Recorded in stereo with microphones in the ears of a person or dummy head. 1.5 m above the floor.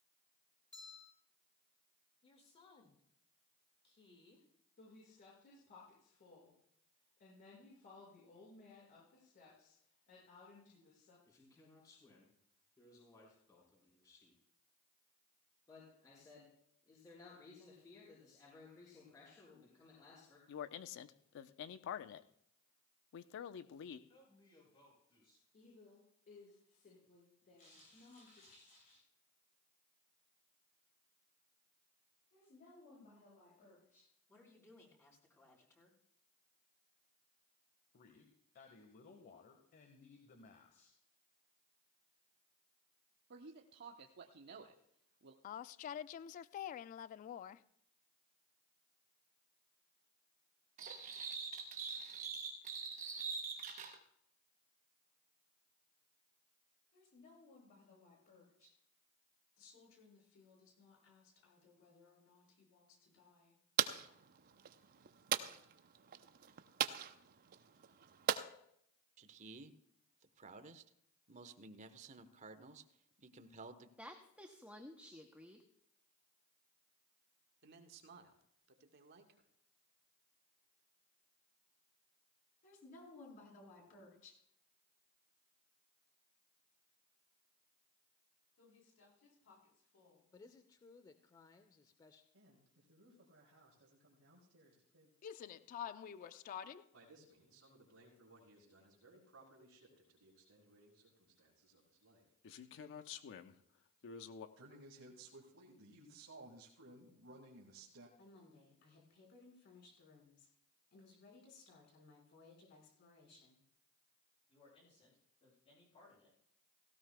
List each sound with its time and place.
0.7 s a bell: 5° left (ahead or behind), 1.5 m
2.2 s a woman speaking: 35° left (ahead or behind), 1.9 m
4.8 s a woman speaking: 50° left (ahead or behind), 6 m
11.2 s a man speaking: 15° left (ahead or behind), 4 m
15.7 s a man speaking: 20° left (ahead or behind), 4.5 m
20.5 s a man speaking: 75° left (ahead or behind), 0.7 m
24.1 s a man speaking: 30° left (ahead or behind), 7 m
25.5 s a woman speaking: 45° left (ahead or behind), 5.5 m
27.6 s crumpling: 50° left (ahead or behind), 9.5 m
32.3 s a woman speaking: 55° left (ahead or behind), 8 m
34.3 s a woman speaking: 10° left (ahead or behind), 4 m
37.9 s a man speaking: 55° left (ahead or behind), 1.5 m
43.3 s a man speaking: 65° right (ahead or behind), 0.8 m
45.4 s a woman speaking: 45° left (ahead or behind), 0.5 m
50.8 s cutlery clinking: 40° right (ahead or behind), 0.9 m
56.9 s a woman speaking: 55° left (ahead or behind), 7 m
59.6 s a woman speaking: 80° left, 9.5 m
63.8 s hammering: 55° right (ahead or behind), 0.6 m
69.2 s a man speaking: 45° right (ahead or behind), 1.0 m
74.0 s a woman speaking: 5° right (ahead or behind), 0.7 m
77.6 s a man speaking: 65° right (ahead or behind), 1.5 m
82.6 s a woman speaking: 45° left (ahead or behind), 8.5 m
88.6 s a woman speaking: 90° left, 10 m
90.3 s a man speaking: 20° left (ahead or behind), 0.8 m
92.3 s a man speaking: 80° right, 3 m
95.2 s a woman speaking: 45° left (ahead or behind), 0.6 m
96.9 s a man speaking: 80° right, 4 m
102.4 s a man speaking: 65° left (ahead or behind), 1.0 m
104.6 s a man speaking: 80° right, 2.0 m
108.2 s a woman speaking: 65° left (ahead or behind), 5 m
114.5 s a man speaking: 40° left (ahead or behind), 8 m